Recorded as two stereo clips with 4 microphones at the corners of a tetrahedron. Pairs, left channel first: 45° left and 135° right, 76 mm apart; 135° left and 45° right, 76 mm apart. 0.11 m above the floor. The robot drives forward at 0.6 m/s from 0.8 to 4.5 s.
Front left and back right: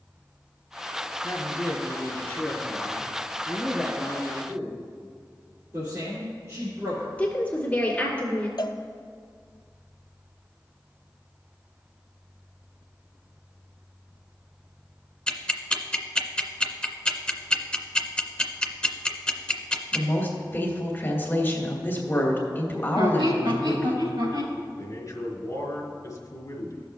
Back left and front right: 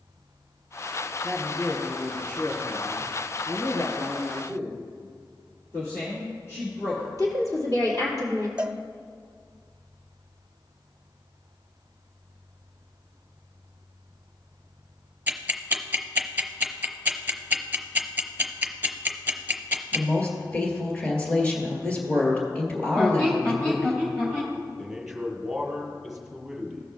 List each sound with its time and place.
1.2 s a man speaking: 45° left, 1.3 m; by 4.8 s 160° left, 1.8 m
5.7 s a man speaking: 175° right, 3 m
7.2 s a woman speaking: 110° left, 2.5 m
8.6 s a cowbell: 30° left, 0.6 m
15.3 s ticking: 15° right, 0.7 m
19.9 s a woman speaking: 80° left, 1.6 m
22.9 s a squeak: 145° right, 3.5 m
24.8 s a man speaking: 40° left, 1.6 m